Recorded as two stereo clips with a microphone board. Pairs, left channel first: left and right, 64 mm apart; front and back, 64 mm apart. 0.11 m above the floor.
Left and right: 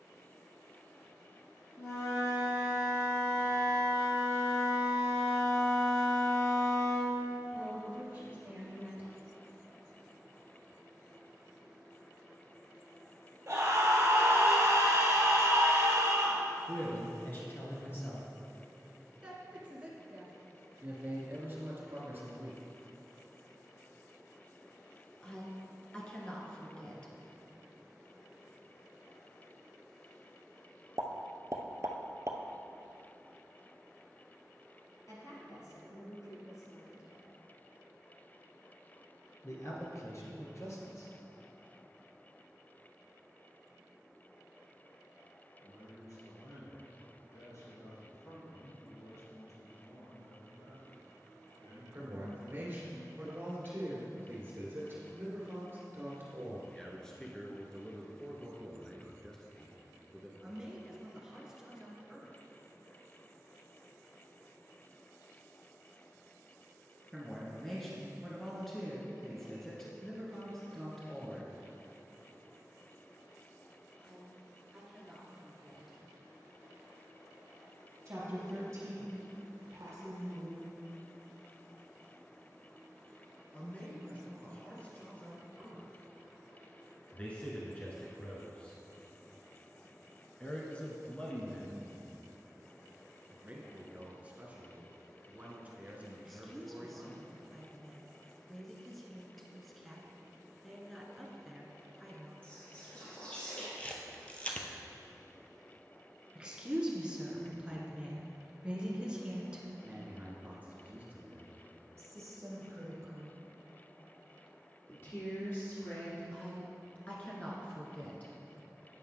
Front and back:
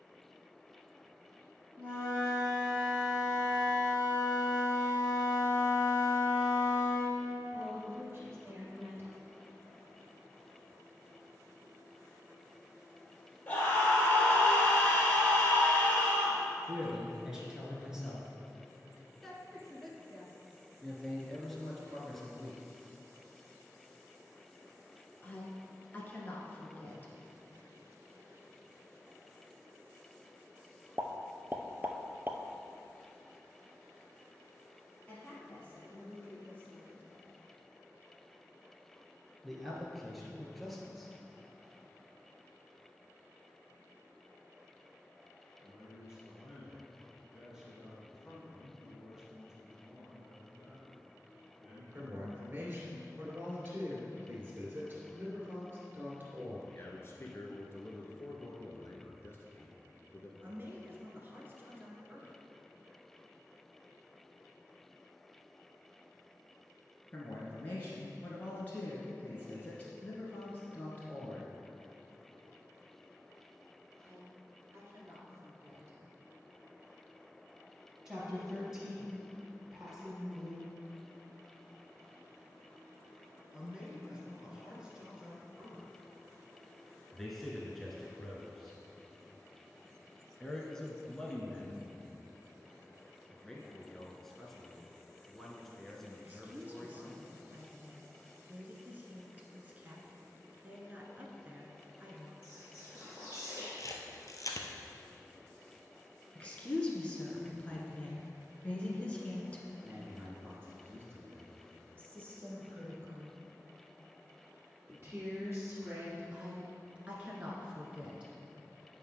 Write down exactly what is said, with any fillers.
It's a good step. You've made ever so much progress already. I I cannot forget. I packed this when we leave this morning. The application of justice. Ways to Win. That's about funding for Westminster's lawn down in Africa. For more information or to volunteer, please visit librivox dot org. The average speaker will deliver four monologues or guest speeches within a A minute. maid is one of the hottest jobs on earth. For more information or to volunteer, please visit librivox dot org. I I cannot forget. Chapter thirteen Passing the Moon. A maid is one of the hardest jobs on earth. They sit in majestic rows. Eric is a bloody man. Great radio, especially one which bears an Excuse me, observatory on it. sir. I said, waving his hand to his cap. I am not up there. I am. Excuse me, sir, replied the man, raising his hand. ninety-nine bucks used to be. System critical. Tears sprang. I I cannot forget.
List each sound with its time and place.
1.8 s a flute: 125° left, 2.5 m
7.5 s a woman speaking: 150° right, 2.5 m
13.5 s a scream: 55° right, 1.9 m
16.6 s a man speaking: 105° left, 1.8 m
19.2 s a woman speaking: 80° right, 1.1 m
20.8 s a man speaking: 85° right, 1.7 m
25.2 s a woman speaking: 30° left, 1.5 m
31.0 s a pop: 125° right, 0.6 m
35.1 s a woman speaking: 65° left, 2.5 m
39.4 s a man speaking: 90° left, 1.7 m
45.6 s a man speaking: 100° left, 3 m
51.9 s a woman speaking: 135° right, 2.5 m
56.7 s a man speaking: 15° left, 1.3 m
60.4 s a man speaking: 165° right, 1.3 m
67.1 s a woman speaking: 5° left, 1.5 m
74.0 s a woman speaking: 170° right, 1.9 m
78.0 s a woman speaking: 105° right, 2 m
83.5 s a man speaking: 120° left, 1.8 m
87.1 s a man speaking: 80° left, 1.1 m
90.4 s a man speaking: 65° left, 1.3 m
93.3 s a man speaking: 80° right, 1.2 m
96.2 s a woman speaking: 175° left, 1.1 m
102.4 s whispering: 140° left, 2 m
103.8 s a camera shutter: 20° left, 0.9 m
106.3 s a woman speaking: 40° right, 1.2 m
109.8 s a man speaking: 145° right, 2.0 m
112.0 s a woman speaking: 130° right, 2.5 m
114.9 s a woman speaking: 125° left, 3 m
116.3 s a woman speaking: 130° left, 1.2 m